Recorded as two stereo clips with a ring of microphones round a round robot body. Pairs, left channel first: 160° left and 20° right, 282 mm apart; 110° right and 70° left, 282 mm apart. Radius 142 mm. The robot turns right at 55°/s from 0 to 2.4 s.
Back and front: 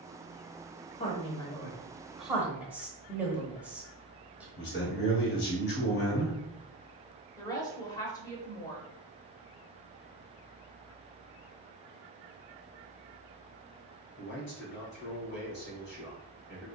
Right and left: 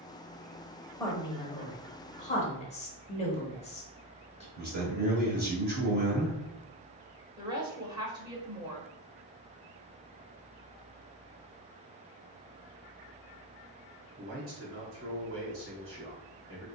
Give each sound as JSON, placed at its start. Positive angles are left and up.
{"t": 1.0, "sound": "a woman speaking", "azimuth_deg": -175, "distance_m": 1.0}
{"t": 4.6, "sound": "a man speaking", "azimuth_deg": 115, "distance_m": 1.8}
{"t": 7.4, "sound": "a woman speaking", "azimuth_deg": 110, "distance_m": 0.8}
{"t": 14.2, "sound": "a man speaking", "azimuth_deg": 110, "distance_m": 2.0}